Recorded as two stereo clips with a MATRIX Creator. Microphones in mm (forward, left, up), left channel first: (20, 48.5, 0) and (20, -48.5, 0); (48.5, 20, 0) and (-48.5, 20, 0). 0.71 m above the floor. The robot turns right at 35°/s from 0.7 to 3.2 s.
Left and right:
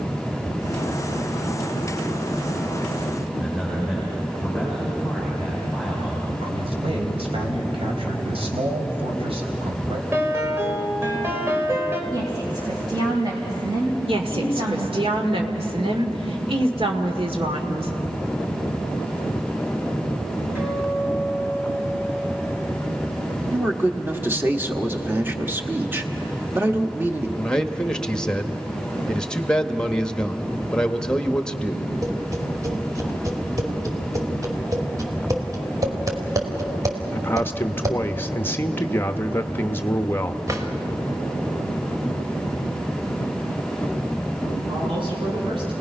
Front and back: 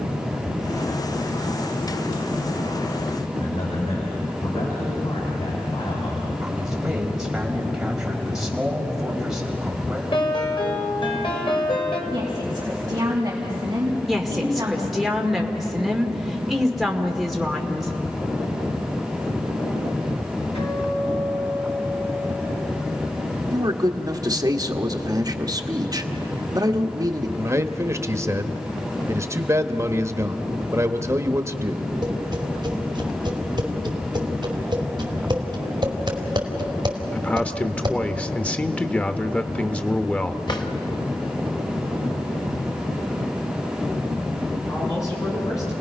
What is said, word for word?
Today, it's back encountering a small fortress of prayer. Yes, it's Christian, they're listening. Yes, it's Christian, they're listening. He's done with his rhymes. You are good enough to say so as a fashion of speech, but I don't mean it. When I had finished, he said, "It is too bad the money is gone, but I will tell you what to do." I passed him twice and seemed to gather that things were well. Almost for the first time.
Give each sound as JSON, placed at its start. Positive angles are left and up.
{"t": 3.3, "sound": "a man speaking", "azimuth_deg": -5, "distance_m": 5.5}
{"t": 6.4, "sound": "a man speaking", "azimuth_deg": -95, "distance_m": 3.5}
{"t": 10.1, "sound": "a piano", "azimuth_deg": -25, "distance_m": 2.5}
{"t": 12.1, "sound": "a woman speaking", "azimuth_deg": -120, "distance_m": 4.0}
{"t": 14.1, "sound": "a woman speaking", "azimuth_deg": -90, "distance_m": 2.0}
{"t": 20.6, "sound": "a guitar", "azimuth_deg": -20, "distance_m": 7.5}
{"t": 23.5, "sound": "a man speaking", "azimuth_deg": -150, "distance_m": 1.4}
{"t": 27.4, "sound": "a man speaking", "azimuth_deg": 165, "distance_m": 1.0}
{"t": 32.0, "sound": "tapping", "azimuth_deg": -140, "distance_m": 2.5}
{"t": 37.1, "sound": "a man speaking", "azimuth_deg": 60, "distance_m": 0.8}
{"t": 40.5, "sound": "a drawer", "azimuth_deg": -35, "distance_m": 1.6}
{"t": 44.7, "sound": "a woman speaking", "azimuth_deg": -55, "distance_m": 7.0}